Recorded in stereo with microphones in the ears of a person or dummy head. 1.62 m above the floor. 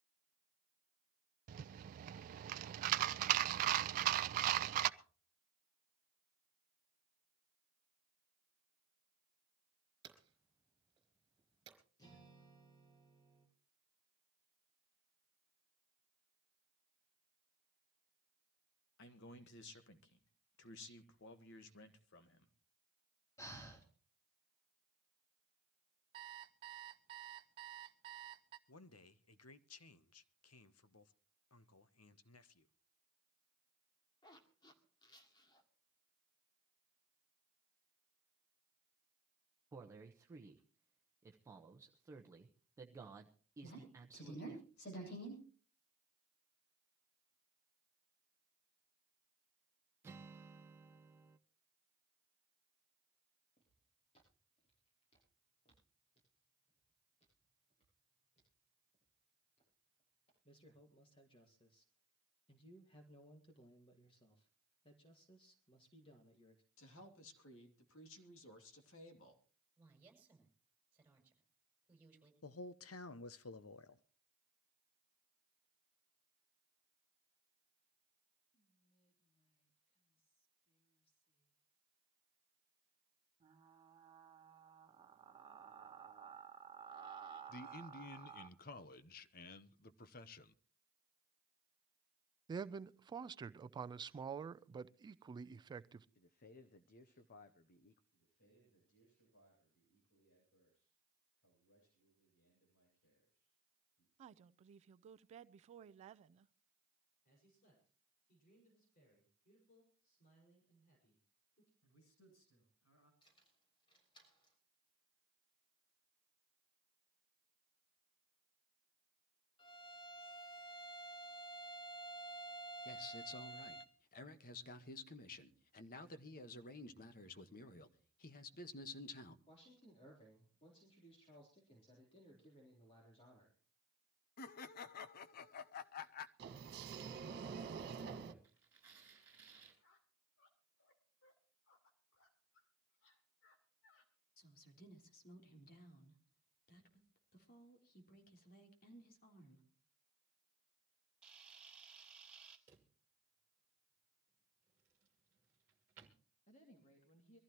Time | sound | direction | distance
1.5 | a rattle | 50° right (ahead or behind) | 0.6 m
10.0 | hammering | 25° right (ahead or behind) | 4 m
12.0 | a guitar | 20° left (ahead or behind) | 8.5 m
19.0 | a man speaking | 65° left (ahead or behind) | 1.6 m
23.4 | breathing | 15° left (ahead or behind) | 3.5 m
26.1 | an alarm clock | 20° right (ahead or behind) | 0.7 m
28.7 | a man speaking | 85° left | 1.0 m
34.2 | a zipper | 25° left (ahead or behind) | 2 m
39.7 | a man speaking | 10° right (ahead or behind) | 1.0 m
43.6 | a woman speaking | 60° left (ahead or behind) | 8 m
50.0 | a guitar | 15° right (ahead or behind) | 0.7 m
53.6 | footsteps | 35° left (ahead or behind) | 6.5 m
60.5 | a man speaking | 30° left (ahead or behind) | 2.0 m
66.8 | a woman speaking | 75° left (ahead or behind) | 3 m
69.8 | a woman speaking | 15° right (ahead or behind) | 6.5 m
72.4 | a man speaking | 75° left (ahead or behind) | 0.6 m
78.5 | whispering | 30° left (ahead or behind) | 3.5 m
83.4 | frying | 30° right (ahead or behind) | 1.7 m
87.5 | a man speaking | 50° left (ahead or behind) | 1.0 m
92.5 | a man speaking | 20° right (ahead or behind) | 0.6 m
96.2 | a man speaking | 50° left (ahead or behind) | 0.8 m
98.1 | a man speaking | 75° left (ahead or behind) | 8 m
104.2 | a woman speaking | 35° right (ahead or behind) | 0.6 m
107.2 | a man speaking | 45° left (ahead or behind) | 6 m
111.8 | a man speaking | 80° left | 8.5 m
113.2 | keys jangling | 25° left (ahead or behind) | 6.5 m
119.6 | a violin | 30° left (ahead or behind) | 1.4 m
122.8 | a man speaking | 50° left (ahead or behind) | 1.4 m
129.5 | a man speaking | 30° left (ahead or behind) | 4 m
134.4 | laughter | 50° left (ahead or behind) | 0.6 m
136.4 | a sliding door | 60° right (ahead or behind) | 1.7 m
138.4 | tearing paper | 15° right (ahead or behind) | 7 m
139.8 | a squeak | 65° left (ahead or behind) | 2.5 m
144.4 | a woman speaking | 50° left (ahead or behind) | 3.5 m
151.2 | a camera shutter | 10° right (ahead or behind) | 2.5 m
152.7 | a drawer | 10° right (ahead or behind) | 1.3 m
156.5 | a woman speaking | 40° left (ahead or behind) | 2.5 m